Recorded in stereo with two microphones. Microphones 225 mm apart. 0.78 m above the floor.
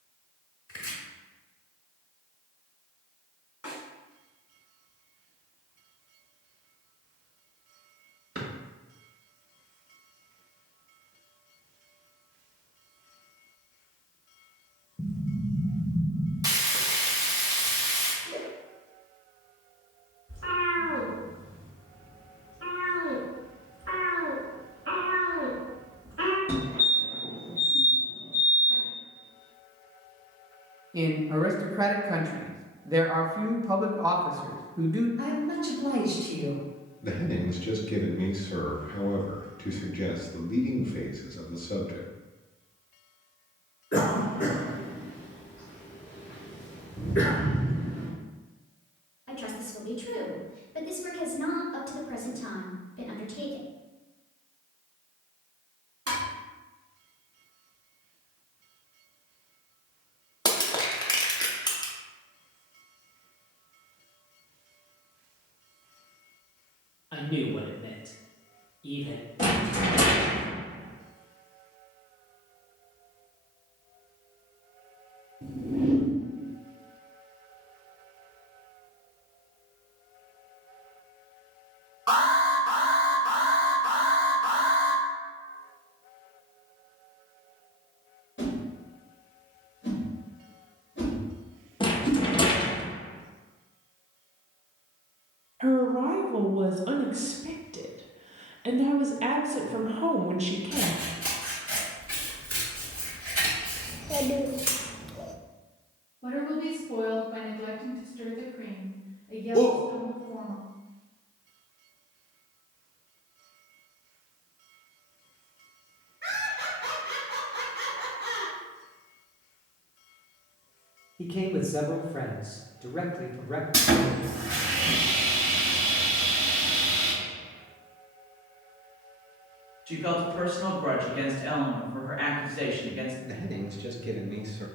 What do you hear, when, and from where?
0.7 s chopping: 70° left (ahead or behind), 0.9 m
3.6 s a snare drum: 85° left, 1.7 m
8.3 s a drawer: 65° right (ahead or behind), 1.1 m
15.0 s an explosion: 20° left (ahead or behind), 0.5 m
16.4 s frying: 15° right (ahead or behind), 0.9 m
18.2 s a whoosh: 75° left (ahead or behind), 1.5 m
20.3 s a cat meowing: 70° right (ahead or behind), 1.2 m
26.5 s a fire alarm: 10° right (ahead or behind), 1.3 m
30.9 s a man speaking: 15° right (ahead or behind), 0.7 m
35.2 s a woman speaking: 40° right (ahead or behind), 1.1 m
37.0 s a man speaking: 40° left (ahead or behind), 1.0 m
43.9 s a cough: 50° left (ahead or behind), 1.6 m
49.3 s a woman speaking: 60° left (ahead or behind), 1.5 m
56.1 s dishes clattering: 70° right (ahead or behind), 1.0 m
60.5 s crushing: 15° left (ahead or behind), 0.7 m
67.1 s a man speaking: 20° left (ahead or behind), 0.6 m
69.4 s a rattle: 30° left (ahead or behind), 1.8 m
75.4 s a whoosh: 35° right (ahead or behind), 1.0 m
82.1 s an alarm: 15° right (ahead or behind), 1.9 m
88.4 s a whoosh: 50° left (ahead or behind), 1.2 m
91.8 s a rattle: 20° left (ahead or behind), 0.6 m
95.6 s a woman speaking: 30° right (ahead or behind), 0.5 m
100.7 s scissors: 70° right (ahead or behind), 1.5 m
103.9 s a child speaking: centre (ahead or behind), 0.5 m
106.2 s a woman speaking: 40° left (ahead or behind), 1.3 m
109.5 s a shout: 50° left (ahead or behind), 1.9 m
116.2 s laughter: 45° right (ahead or behind), 1.4 m
121.2 s a man speaking: 5° left (ahead or behind), 0.5 m
123.7 s sawing: 60° right (ahead or behind), 1.7 m
129.9 s a woman speaking: 60° right (ahead or behind), 1.7 m
133.2 s a man speaking: 45° right (ahead or behind), 0.7 m